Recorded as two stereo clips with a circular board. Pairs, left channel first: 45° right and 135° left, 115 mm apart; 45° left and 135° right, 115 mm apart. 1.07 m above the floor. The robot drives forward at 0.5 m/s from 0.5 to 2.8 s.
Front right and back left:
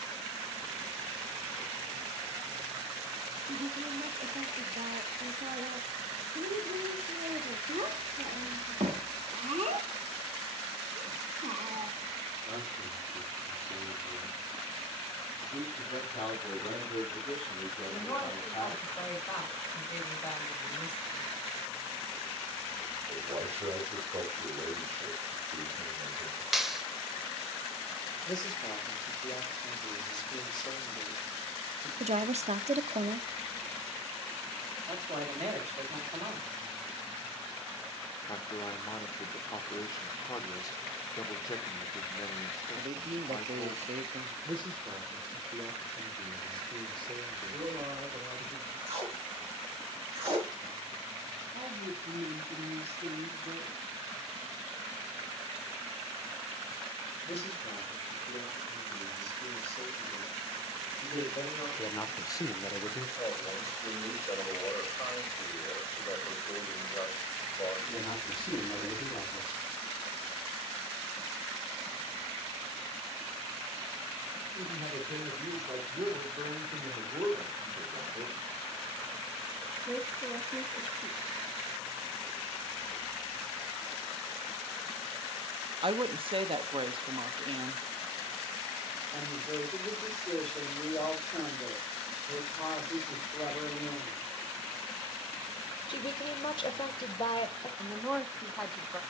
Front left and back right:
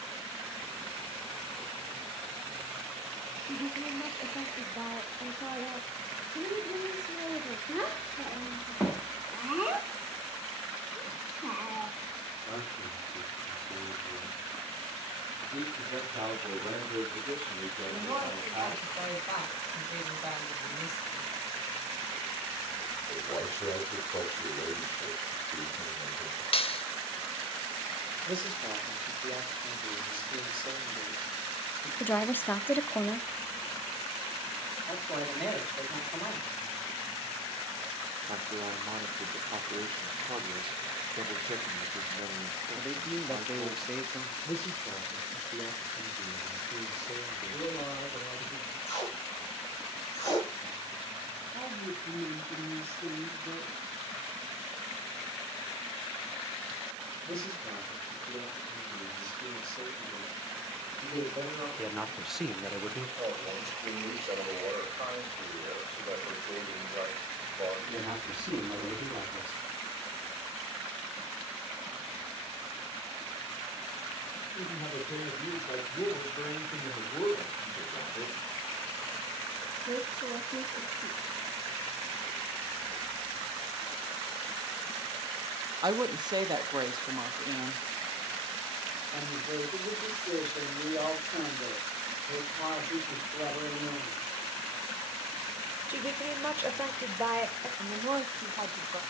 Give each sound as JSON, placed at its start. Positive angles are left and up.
{"t": 3.5, "sound": "a woman speaking", "azimuth_deg": 145, "distance_m": 1.0}
{"t": 7.7, "sound": "a child speaking", "azimuth_deg": 140, "distance_m": 1.5}
{"t": 12.4, "sound": "a man speaking", "azimuth_deg": 150, "distance_m": 3.0}
{"t": 15.5, "sound": "a man speaking", "azimuth_deg": -90, "distance_m": 4.0}
{"t": 17.8, "sound": "a woman speaking", "azimuth_deg": -115, "distance_m": 6.0}
{"t": 23.1, "sound": "a man speaking", "azimuth_deg": 110, "distance_m": 4.0}
{"t": 26.5, "sound": "a clap", "azimuth_deg": 50, "distance_m": 0.5}
{"t": 28.3, "sound": "a man speaking", "azimuth_deg": -95, "distance_m": 1.7}
{"t": 32.0, "sound": "a woman speaking", "azimuth_deg": 120, "distance_m": 0.5}
{"t": 34.9, "sound": "a man speaking", "azimuth_deg": 140, "distance_m": 3.5}
{"t": 38.3, "sound": "a man speaking", "azimuth_deg": -100, "distance_m": 1.0}
{"t": 42.8, "sound": "a man speaking", "azimuth_deg": 135, "distance_m": 0.6}
{"t": 44.5, "sound": "a man speaking", "azimuth_deg": 100, "distance_m": 1.0}
{"t": 47.5, "sound": "a man speaking", "azimuth_deg": 110, "distance_m": 3.0}
{"t": 48.9, "sound": "tape being pulled", "azimuth_deg": 95, "distance_m": 4.0}
{"t": 51.5, "sound": "a woman speaking", "azimuth_deg": 160, "distance_m": 2.5}
{"t": 57.2, "sound": "a man speaking", "azimuth_deg": -85, "distance_m": 5.0}
{"t": 61.8, "sound": "a man speaking", "azimuth_deg": -55, "distance_m": 0.7}
{"t": 63.2, "sound": "a man speaking", "azimuth_deg": -110, "distance_m": 5.5}
{"t": 67.9, "sound": "a man speaking", "azimuth_deg": -90, "distance_m": 5.0}
{"t": 74.4, "sound": "a man speaking", "azimuth_deg": 130, "distance_m": 3.5}
{"t": 79.9, "sound": "a woman speaking", "azimuth_deg": -150, "distance_m": 0.8}
{"t": 85.8, "sound": "a woman speaking", "azimuth_deg": 175, "distance_m": 0.7}
{"t": 89.1, "sound": "a woman speaking", "azimuth_deg": -130, "distance_m": 4.5}
{"t": 95.9, "sound": "a woman speaking", "azimuth_deg": -70, "distance_m": 0.9}
{"t": 97.8, "sound": "a woman speaking", "azimuth_deg": -135, "distance_m": 0.9}